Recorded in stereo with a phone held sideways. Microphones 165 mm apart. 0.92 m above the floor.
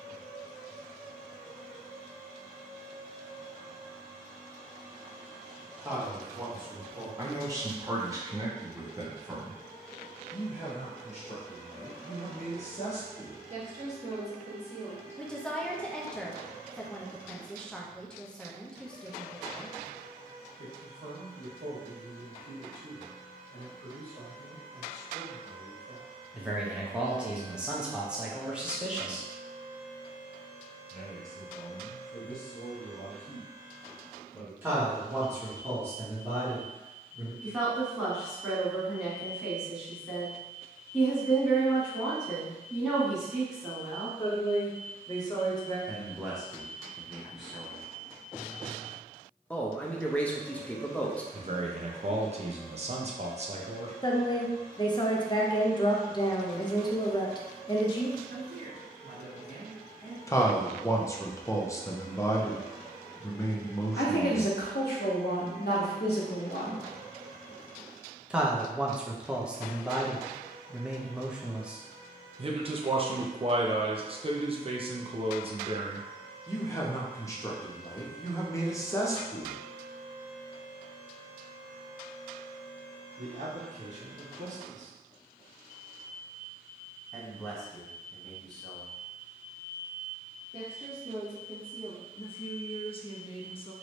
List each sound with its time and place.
5.8 s a man speaking: 10° right (ahead or behind), 1.2 m
7.2 s a man speaking: 20° right (ahead or behind), 0.8 m
10.3 s a man speaking: 40° left (ahead or behind), 1.2 m
13.5 s a woman speaking: 45° right (ahead or behind), 1.3 m
15.2 s a woman speaking: 5° left (ahead or behind), 0.6 m
20.6 s a man speaking: 55° right (ahead or behind), 1.6 m
26.3 s a man speaking: 5° right (ahead or behind), 0.7 m
30.9 s a man speaking: 10° left (ahead or behind), 1.7 m
34.6 s a man speaking: 15° right (ahead or behind), 1.1 m
37.4 s a woman speaking: 5° right (ahead or behind), 1.6 m
44.2 s a woman speaking: 25° left (ahead or behind), 1.0 m
45.9 s a man speaking: centre (ahead or behind), 0.7 m
49.5 s a man speaking: 10° left (ahead or behind), 0.6 m
51.3 s a man speaking: 40° right (ahead or behind), 0.6 m
54.0 s a woman speaking: 25° left (ahead or behind), 0.5 m
58.3 s a man speaking: 65° right (ahead or behind), 1.8 m
60.3 s a man speaking: 20° left (ahead or behind), 0.6 m
64.0 s a woman speaking: 80° left, 1.1 m
68.3 s a man speaking: 5° right (ahead or behind), 0.5 m
72.4 s a man speaking: 35° right (ahead or behind), 0.6 m
76.5 s a man speaking: 20° left (ahead or behind), 0.8 m
83.2 s a man speaking: 45° right (ahead or behind), 1.0 m
87.1 s a man speaking: 5° left (ahead or behind), 1.9 m
90.5 s a woman speaking: 35° right (ahead or behind), 1.0 m
92.2 s a woman speaking: 35° left (ahead or behind), 0.5 m